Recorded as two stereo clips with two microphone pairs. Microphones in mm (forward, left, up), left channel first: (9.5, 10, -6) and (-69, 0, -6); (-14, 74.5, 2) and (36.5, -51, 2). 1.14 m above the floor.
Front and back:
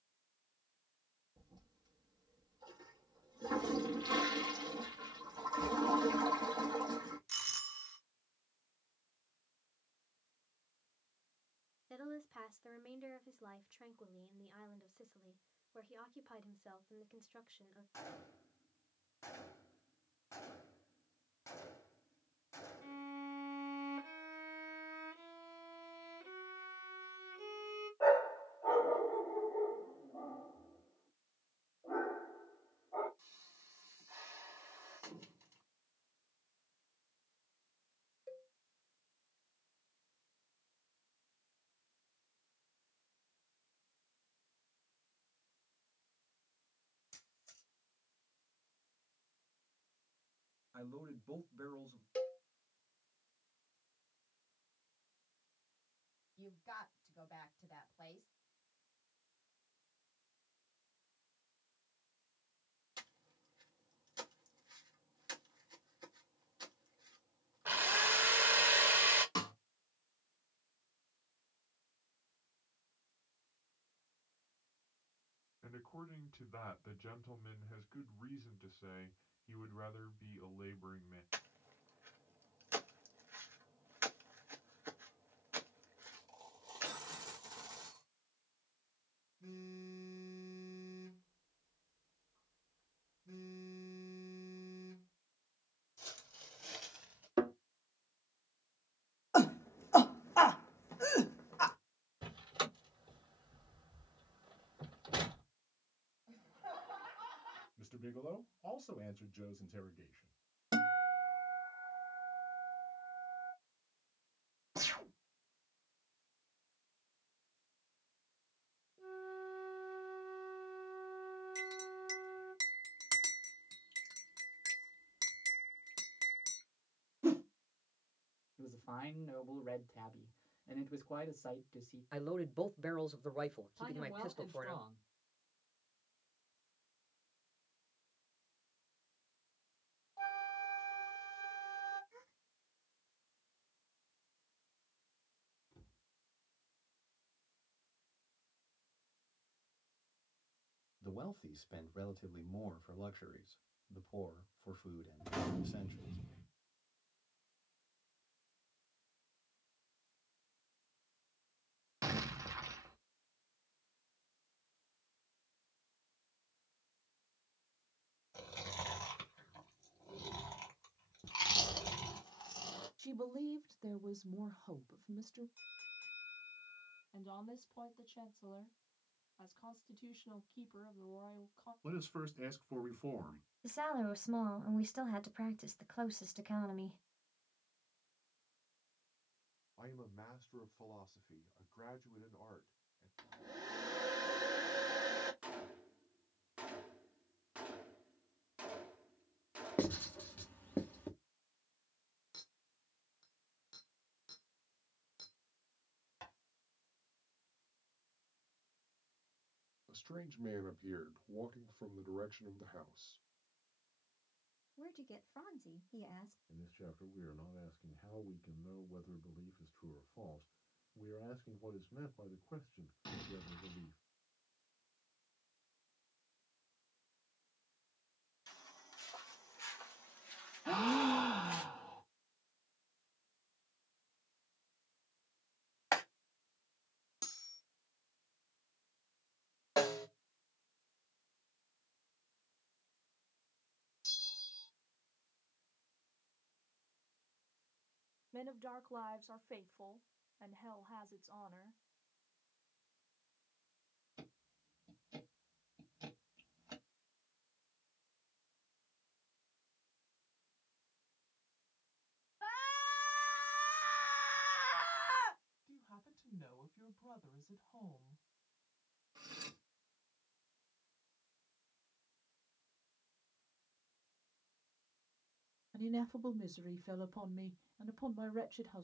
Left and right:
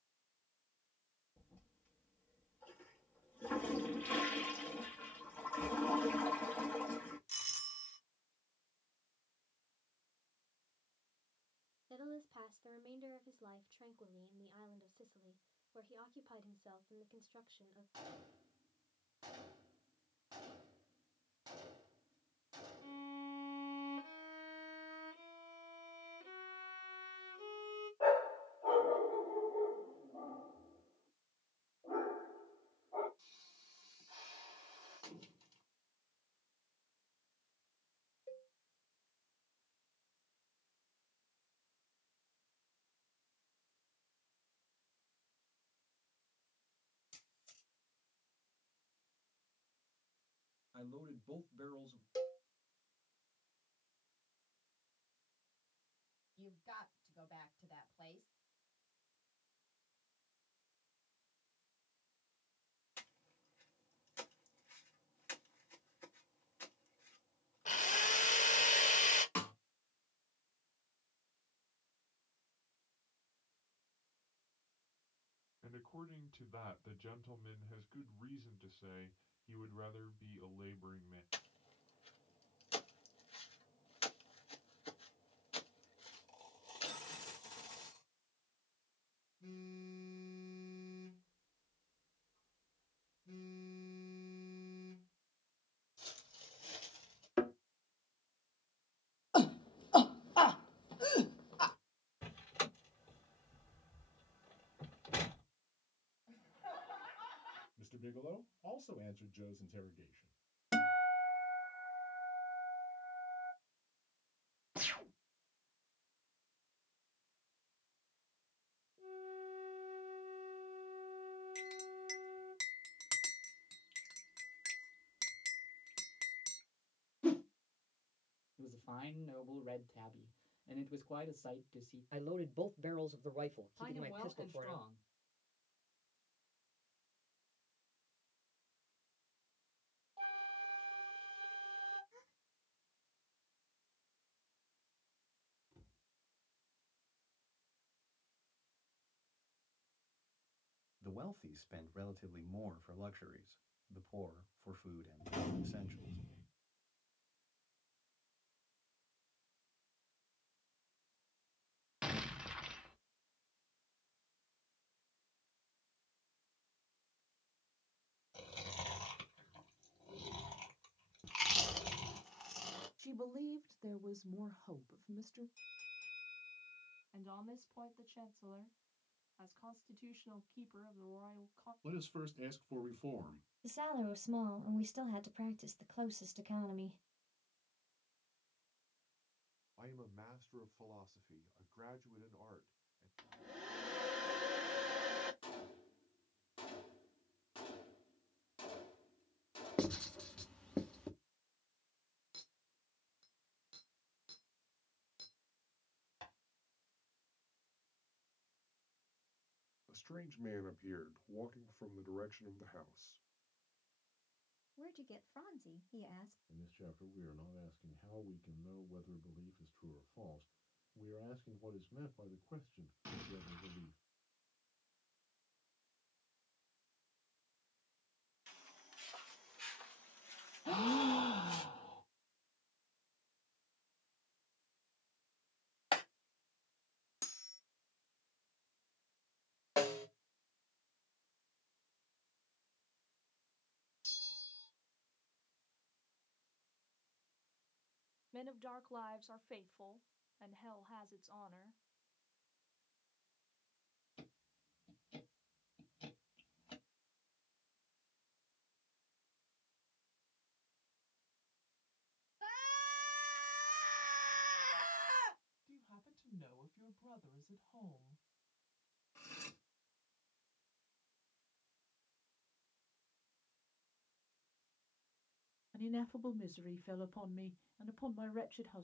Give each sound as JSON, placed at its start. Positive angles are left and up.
{"t": 1.4, "sound": "a toilet flushing", "azimuth_deg": -175, "distance_m": 0.9}
{"t": 7.3, "sound": "a doorbell", "azimuth_deg": 90, "distance_m": 1.1}
{"t": 11.9, "sound": "a woman speaking", "azimuth_deg": -100, "distance_m": 0.6}
{"t": 17.9, "sound": "a gunshot", "azimuth_deg": -25, "distance_m": 0.9}
{"t": 22.8, "sound": "a violin", "azimuth_deg": -125, "distance_m": 1.0}
{"t": 28.0, "sound": "a dog barking", "azimuth_deg": 60, "distance_m": 1.9}
{"t": 33.2, "sound": "a pop", "azimuth_deg": -120, "distance_m": 1.4}
{"t": 38.3, "sound": "a cowbell", "azimuth_deg": 100, "distance_m": 1.2}
{"t": 47.1, "sound": "a camera shutter", "azimuth_deg": 60, "distance_m": 1.7}
{"t": 50.7, "sound": "a man speaking", "azimuth_deg": -120, "distance_m": 1.4}
{"t": 52.1, "sound": "a cowbell", "azimuth_deg": 75, "distance_m": 0.5}
{"t": 56.4, "sound": "a woman speaking", "azimuth_deg": 60, "distance_m": 2.0}
{"t": 63.0, "sound": "breathing", "azimuth_deg": -175, "distance_m": 1.0}
{"t": 67.7, "sound": "a drill", "azimuth_deg": 125, "distance_m": 0.9}
{"t": 69.3, "sound": "a snare drum", "azimuth_deg": 40, "distance_m": 1.1}
{"t": 75.6, "sound": "a man speaking", "azimuth_deg": 65, "distance_m": 2.0}
{"t": 81.3, "sound": "breathing", "azimuth_deg": 140, "distance_m": 0.6}
{"t": 86.0, "sound": "a dropped coin", "azimuth_deg": 165, "distance_m": 1.0}
{"t": 89.4, "sound": "a phone buzzing", "azimuth_deg": 155, "distance_m": 1.0}
{"t": 96.0, "sound": "footsteps", "azimuth_deg": 60, "distance_m": 2.0}
{"t": 97.4, "sound": "a thud", "azimuth_deg": -165, "distance_m": 1.1}
{"t": 99.3, "sound": "a shout", "azimuth_deg": 65, "distance_m": 0.6}
{"t": 102.2, "sound": "a door slam", "azimuth_deg": -175, "distance_m": 1.2}
{"t": 106.3, "sound": "laughter", "azimuth_deg": 180, "distance_m": 1.6}
{"t": 107.8, "sound": "a man speaking", "azimuth_deg": 95, "distance_m": 1.1}
{"t": 110.7, "sound": "a guitar", "azimuth_deg": -160, "distance_m": 0.9}
{"t": 114.8, "sound": "a gunshot", "azimuth_deg": -145, "distance_m": 0.7}
{"t": 119.0, "sound": "a flute", "azimuth_deg": -90, "distance_m": 0.7}
{"t": 121.5, "sound": "a clink", "azimuth_deg": -155, "distance_m": 1.1}
{"t": 127.2, "sound": "a whoosh", "azimuth_deg": -175, "distance_m": 0.7}
{"t": 128.6, "sound": "a man speaking", "azimuth_deg": 65, "distance_m": 1.6}
{"t": 132.1, "sound": "a man speaking", "azimuth_deg": -95, "distance_m": 0.6}
{"t": 133.8, "sound": "a man speaking", "azimuth_deg": 175, "distance_m": 1.1}
{"t": 140.2, "sound": "a flute", "azimuth_deg": -25, "distance_m": 0.6}
{"t": 142.1, "sound": "a gasp", "azimuth_deg": -125, "distance_m": 1.3}
{"t": 145.7, "sound": "a cupboard door", "azimuth_deg": 0, "distance_m": 1.1}
{"t": 151.0, "sound": "a man speaking", "azimuth_deg": 5, "distance_m": 0.9}
{"t": 155.2, "sound": "a gunshot", "azimuth_deg": 95, "distance_m": 0.8}
{"t": 162.0, "sound": "an explosion", "azimuth_deg": -150, "distance_m": 0.5}
{"t": 168.3, "sound": "chewing", "azimuth_deg": 60, "distance_m": 2.0}
{"t": 171.2, "sound": "chewing", "azimuth_deg": 25, "distance_m": 0.9}
{"t": 173.0, "sound": "a woman speaking", "azimuth_deg": -135, "distance_m": 0.5}
{"t": 175.6, "sound": "a bell", "azimuth_deg": 120, "distance_m": 0.9}
{"t": 177.1, "sound": "a woman speaking", "azimuth_deg": 5, "distance_m": 1.2}
{"t": 181.8, "sound": "a man speaking", "azimuth_deg": -115, "distance_m": 1.1}
{"t": 183.6, "sound": "a woman speaking", "azimuth_deg": -100, "distance_m": 0.8}
{"t": 189.8, "sound": "a man speaking", "azimuth_deg": -10, "distance_m": 0.9}
{"t": 193.2, "sound": "a hair dryer", "azimuth_deg": -155, "distance_m": 0.9}
{"t": 195.4, "sound": "a gunshot", "azimuth_deg": 125, "distance_m": 0.8}
{"t": 199.8, "sound": "writing", "azimuth_deg": 40, "distance_m": 0.6}
{"t": 202.3, "sound": "a clink", "azimuth_deg": -15, "distance_m": 0.5}
{"t": 206.2, "sound": "tapping", "azimuth_deg": 55, "distance_m": 1.9}
{"t": 209.9, "sound": "a man speaking", "azimuth_deg": 180, "distance_m": 0.6}
{"t": 214.8, "sound": "a woman speaking", "azimuth_deg": 50, "distance_m": 0.9}
{"t": 216.5, "sound": "a man speaking", "azimuth_deg": 65, "distance_m": 1.8}
{"t": 223.1, "sound": "an explosion", "azimuth_deg": 5, "distance_m": 1.2}
{"t": 228.5, "sound": "footsteps", "azimuth_deg": 10, "distance_m": 1.7}
{"t": 230.7, "sound": "a gasp", "azimuth_deg": 90, "distance_m": 0.8}
{"t": 235.9, "sound": "a clap", "azimuth_deg": 65, "distance_m": 1.2}
{"t": 237.2, "sound": "cutlery clinking", "azimuth_deg": 45, "distance_m": 0.5}
{"t": 239.8, "sound": "a snare drum", "azimuth_deg": 45, "distance_m": 1.2}
{"t": 244.0, "sound": "a bell", "azimuth_deg": 45, "distance_m": 1.2}
{"t": 248.3, "sound": "a woman speaking", "azimuth_deg": -150, "distance_m": 0.6}
{"t": 254.2, "sound": "ticking", "azimuth_deg": 155, "distance_m": 1.2}
{"t": 262.4, "sound": "a shout", "azimuth_deg": -60, "distance_m": 0.6}
{"t": 265.7, "sound": "a woman speaking", "azimuth_deg": 60, "distance_m": 2.0}
{"t": 269.1, "sound": "cutlery clinking", "azimuth_deg": 180, "distance_m": 0.8}
{"t": 275.7, "sound": "a woman speaking", "azimuth_deg": 180, "distance_m": 0.8}